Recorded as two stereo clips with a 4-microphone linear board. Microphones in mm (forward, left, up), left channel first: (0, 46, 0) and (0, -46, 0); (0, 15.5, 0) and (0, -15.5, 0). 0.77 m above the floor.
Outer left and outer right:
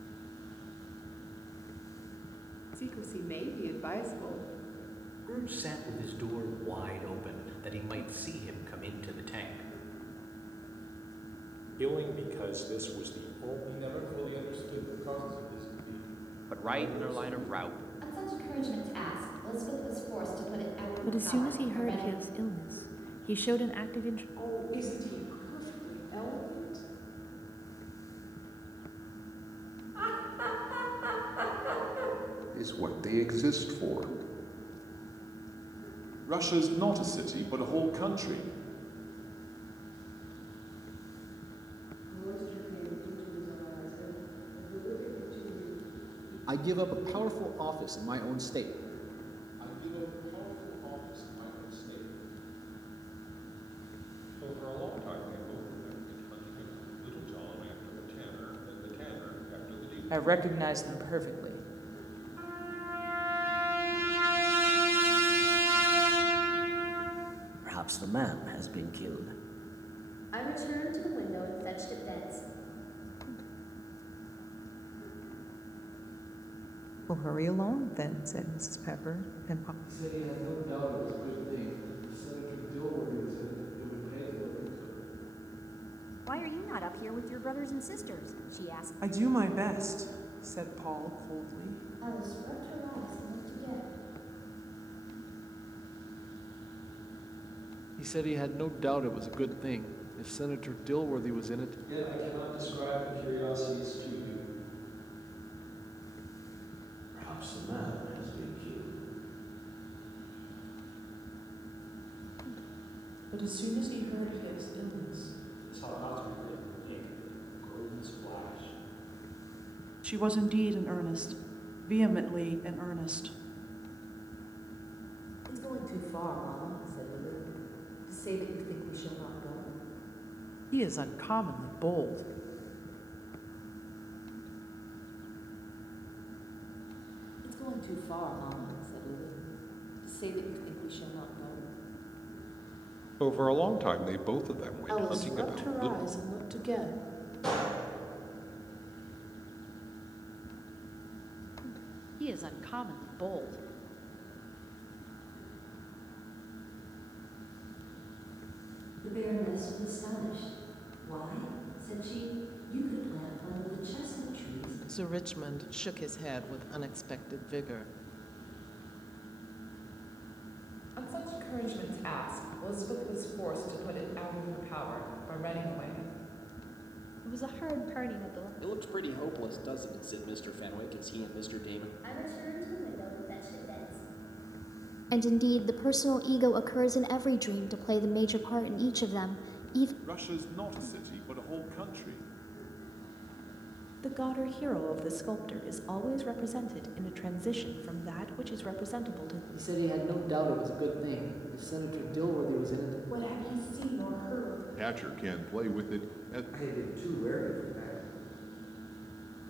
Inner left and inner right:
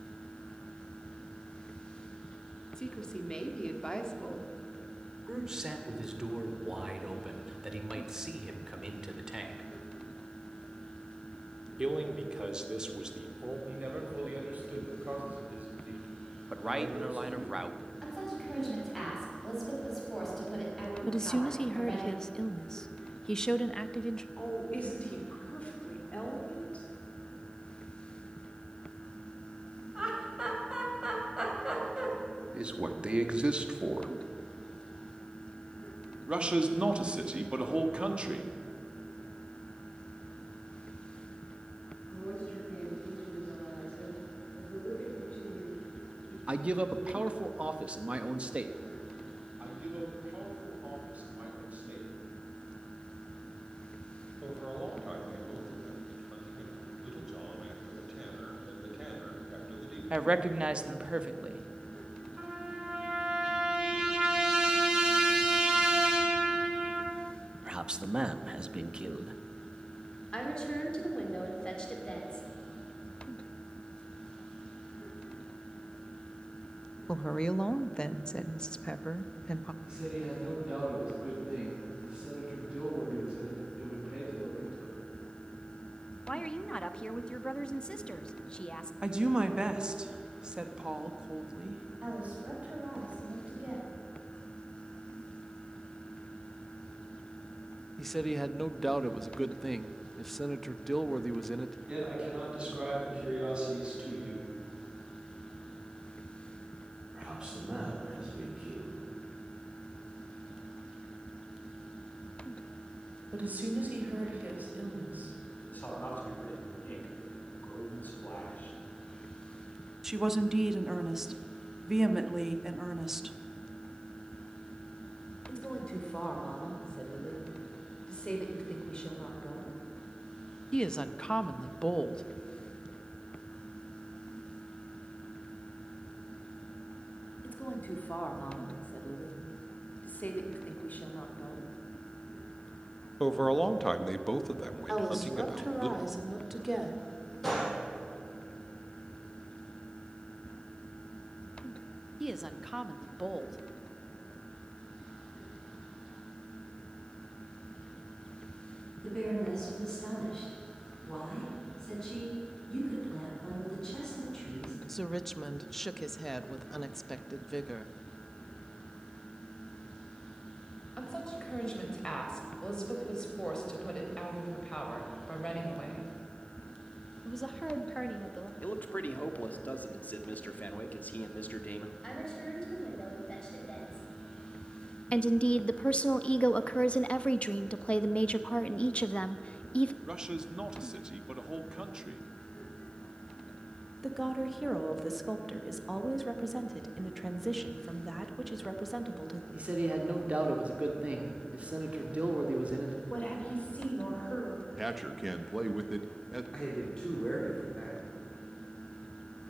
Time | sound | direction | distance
2.8 | a woman speaking | 25° left (ahead or behind) | 1.5 m
5.3 | a man speaking | 20° right (ahead or behind) | 2 m
11.8 | a man speaking | 25° right (ahead or behind) | 1.7 m
13.7 | a man speaking | 60° right (ahead or behind) | 3.5 m
16.5 | a man speaking | 15° right (ahead or behind) | 0.8 m
18.0 | a woman speaking | 5° left (ahead or behind) | 6 m
21.1 | a woman speaking | 20° left (ahead or behind) | 0.7 m
24.4 | a woman speaking | 45° left (ahead or behind) | 2 m
29.9 | laughter | 20° right (ahead or behind) | 3.5 m
32.5 | a man speaking | 35° right (ahead or behind) | 1.3 m
36.3 | a man speaking | 35° right (ahead or behind) | 1.4 m
42.1 | a woman speaking | 40° left (ahead or behind) | 5 m
46.5 | a man speaking | 40° right (ahead or behind) | 0.8 m
49.6 | a man speaking | 55° right (ahead or behind) | 3.5 m
54.4 | a man speaking | 15° right (ahead or behind) | 3.5 m
60.1 | a woman speaking | 40° right (ahead or behind) | 0.9 m
62.4 | a trumpet | 25° right (ahead or behind) | 2.5 m
67.7 | a man speaking | 30° right (ahead or behind) | 0.8 m
70.3 | a woman speaking | 30° left (ahead or behind) | 2.5 m
77.1 | a woman speaking | 30° left (ahead or behind) | 0.5 m
79.8 | a man speaking | 30° right (ahead or behind) | 6.5 m
86.3 | a woman speaking | 30° left (ahead or behind) | 0.9 m
89.0 | a woman speaking | 30° right (ahead or behind) | 1.1 m
92.0 | a woman speaking | 45° right (ahead or behind) | 5.5 m
98.0 | a man speaking | 5° left (ahead or behind) | 0.5 m
101.9 | a man speaking | 35° right (ahead or behind) | 5.5 m
107.1 | a man speaking | 25° right (ahead or behind) | 2.5 m
113.3 | a woman speaking | 65° right (ahead or behind) | 3 m
115.7 | a man speaking | 70° left (ahead or behind) | 4 m
120.0 | a woman speaking | 15° right (ahead or behind) | 0.9 m
125.5 | a woman speaking | 35° left (ahead or behind) | 3 m
130.7 | a woman speaking | 25° left (ahead or behind) | 0.6 m
137.4 | a woman speaking | 65° left (ahead or behind) | 1.8 m
143.2 | a man speaking | 10° left (ahead or behind) | 0.8 m
144.9 | a woman speaking | 5° right (ahead or behind) | 1.8 m
147.4 | a gunshot | 5° left (ahead or behind) | 4.5 m
152.2 | a woman speaking | 10° right (ahead or behind) | 0.7 m
159.0 | a woman speaking | 20° left (ahead or behind) | 6 m
164.9 | a woman speaking | 10° left (ahead or behind) | 0.6 m
171.0 | a woman speaking | 25° left (ahead or behind) | 3.5 m
177.2 | a woman speaking | 10° left (ahead or behind) | 1.1 m
178.6 | a man speaking | 65° left (ahead or behind) | 1.2 m
182.0 | a woman speaking | 25° left (ahead or behind) | 4.5 m
185.1 | a woman speaking | 40° left (ahead or behind) | 0.6 m
190.0 | a man speaking | 25° right (ahead or behind) | 1.0 m
194.0 | a woman speaking | centre (ahead or behind) | 1.1 m
199.5 | a man speaking | 50° right (ahead or behind) | 1.6 m
203.1 | a woman speaking | 50° left (ahead or behind) | 4 m
204.8 | a man speaking | 5° right (ahead or behind) | 0.6 m
206.5 | a man speaking | 30° left (ahead or behind) | 2 m